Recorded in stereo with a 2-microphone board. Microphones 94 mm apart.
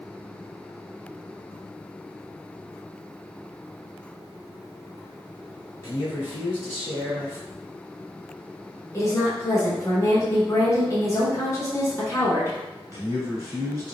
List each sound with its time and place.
5.8 s a man speaking: 25° left (ahead or behind), 1.7 m
7.5 s a squeak: 45° right (ahead or behind), 0.7 m
8.9 s a woman speaking: 30° left (ahead or behind), 1.2 m
12.9 s a man speaking: 25° right (ahead or behind), 1.5 m